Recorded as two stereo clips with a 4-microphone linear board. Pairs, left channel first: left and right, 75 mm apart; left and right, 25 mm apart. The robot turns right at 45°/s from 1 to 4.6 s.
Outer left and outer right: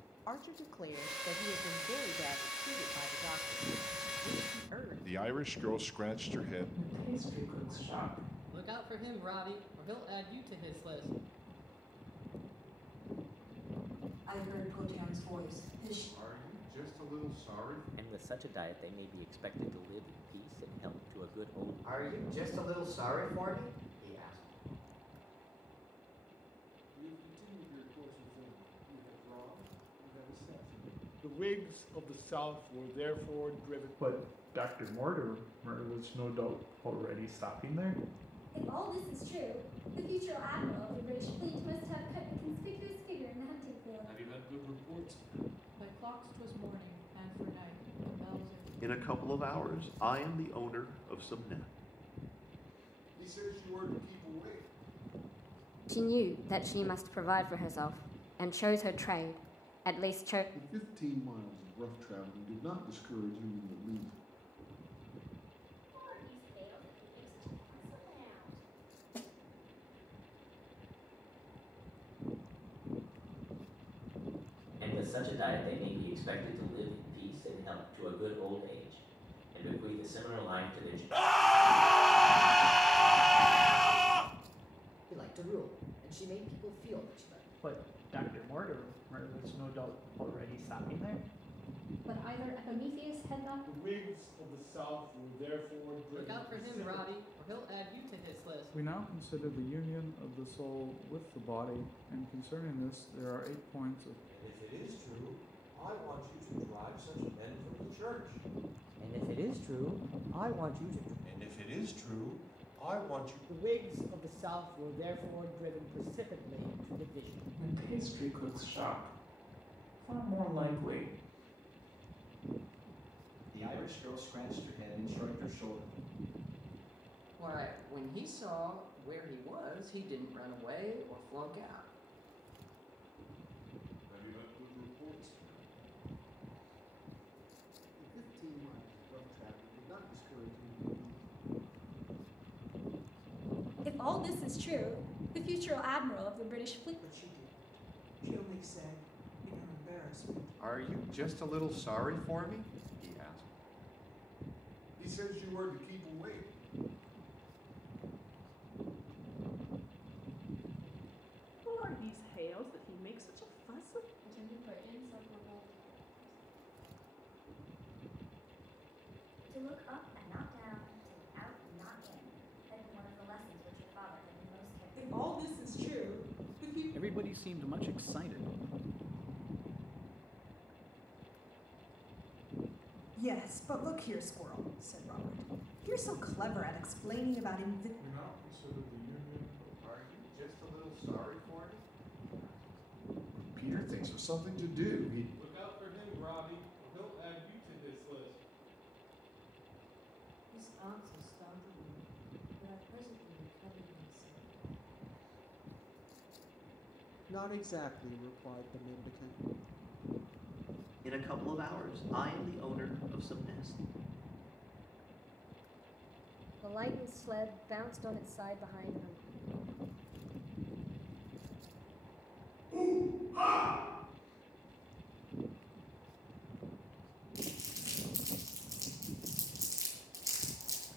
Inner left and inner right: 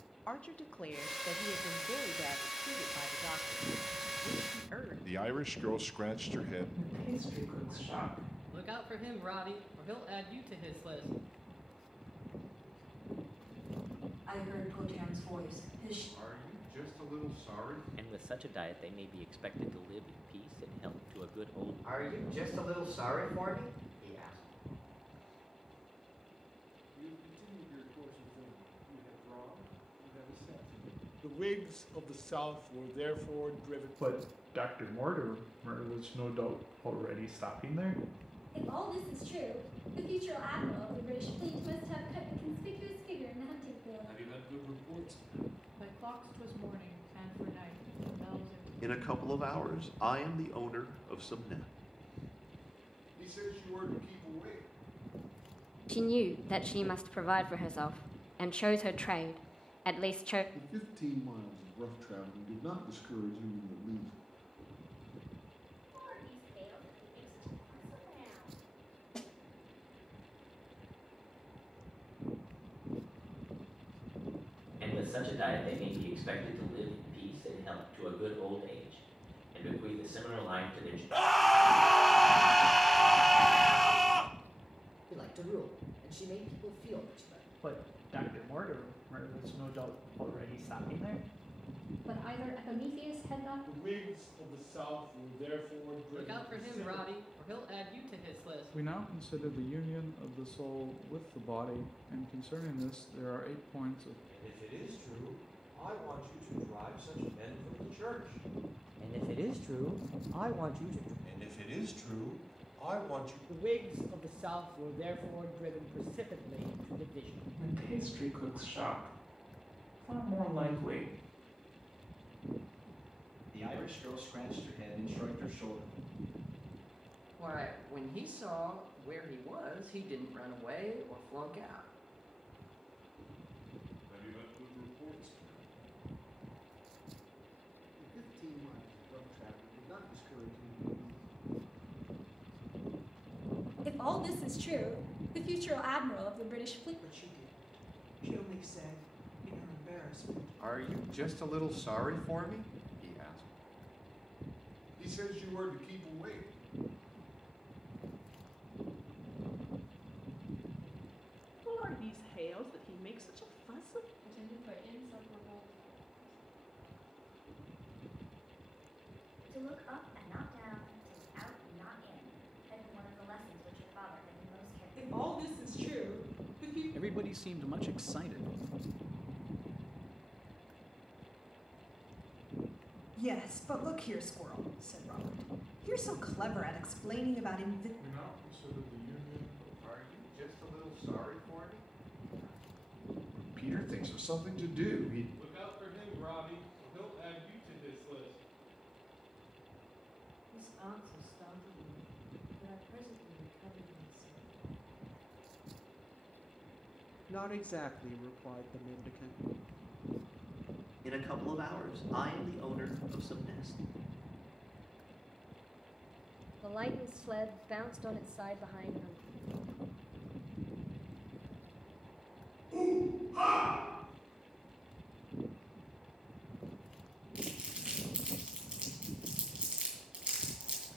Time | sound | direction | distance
0.3 | a woman speaking | 120° left | 0.7 m
5.0 | a man speaking | centre (ahead or behind) | 0.6 m
6.8 | a woman speaking | 75° right (ahead or behind) | 6.5 m
8.5 | a man speaking | 75° right (ahead or behind) | 1.3 m
14.3 | a woman speaking | 60° right (ahead or behind) | 8 m
16.1 | a man speaking | 85° right | 4 m
18.0 | a man speaking | 45° right (ahead or behind) | 0.6 m
21.8 | a man speaking | 60° right (ahead or behind) | 6.5 m
26.9 | a man speaking | 80° right | 2.5 m
31.2 | a man speaking | 20° left (ahead or behind) | 0.8 m
34.0 | a man speaking | 40° right (ahead or behind) | 1.1 m
38.5 | a woman speaking | 40° right (ahead or behind) | 6 m
44.0 | a man speaking | centre (ahead or behind) | 4 m
45.8 | a woman speaking | 85° right | 2 m
48.8 | a man speaking | 25° left (ahead or behind) | 1.1 m
53.2 | a man speaking | 70° right (ahead or behind) | 4 m
55.9 | a woman speaking | 45° left (ahead or behind) | 0.6 m
60.5 | a man speaking | 5° right (ahead or behind) | 1.7 m
65.9 | a woman speaking | 75° right (ahead or behind) | 7 m
69.1 | a snare drum | 25° left (ahead or behind) | 0.7 m
74.8 | a man speaking | 60° right (ahead or behind) | 5.5 m
81.1 | a scream | centre (ahead or behind) | 0.7 m
85.1 | a man speaking | 20° right (ahead or behind) | 2.5 m
87.6 | a man speaking | 10° left (ahead or behind) | 1.2 m
92.1 | a woman speaking | 50° right (ahead or behind) | 1.4 m
93.7 | a man speaking | 30° right (ahead or behind) | 2.5 m
96.1 | a man speaking | 50° right (ahead or behind) | 2.0 m
98.7 | a man speaking | 35° left (ahead or behind) | 0.7 m
104.3 | a man speaking | 50° right (ahead or behind) | 5.5 m
109.0 | a man speaking | 30° right (ahead or behind) | 0.6 m
111.2 | a man speaking | centre (ahead or behind) | 2.5 m
113.5 | a man speaking | 50° right (ahead or behind) | 0.9 m
117.6 | a woman speaking | 85° right | 6.5 m
123.5 | a man speaking | 60° right (ahead or behind) | 6 m
127.4 | a woman speaking | 80° right | 2 m
134.1 | a man speaking | 60° right (ahead or behind) | 6 m
138.0 | a man speaking | 50° right (ahead or behind) | 3.5 m
143.8 | a woman speaking | centre (ahead or behind) | 1.6 m
147.0 | a woman speaking | 45° right (ahead or behind) | 3.5 m
150.6 | a man speaking | 5° left (ahead or behind) | 1.4 m
155.0 | a man speaking | 40° right (ahead or behind) | 3 m
161.7 | a woman speaking | 35° left (ahead or behind) | 1.0 m
164.2 | a woman speaking | 60° right (ahead or behind) | 7.5 m
169.5 | a woman speaking | 55° right (ahead or behind) | 8 m
175.0 | a woman speaking | 40° right (ahead or behind) | 4 m
176.9 | a man speaking | 20° right (ahead or behind) | 0.7 m
183.2 | a woman speaking | 35° left (ahead or behind) | 2 m
188.0 | a man speaking | 65° right (ahead or behind) | 3.5 m
189.8 | a man speaking | 90° right | 5.5 m
193.3 | a man speaking | 55° right (ahead or behind) | 2 m
195.3 | a man speaking | 85° right | 5 m
200.5 | a woman speaking | 85° right | 4 m
207.3 | a woman speaking | 65° left (ahead or behind) | 0.7 m
211.0 | a man speaking | 10° right (ahead or behind) | 2.5 m
216.6 | a woman speaking | 40° right (ahead or behind) | 0.9 m
222.7 | a shout | 25° right (ahead or behind) | 6 m
227.3 | crumpling | 50° right (ahead or behind) | 3 m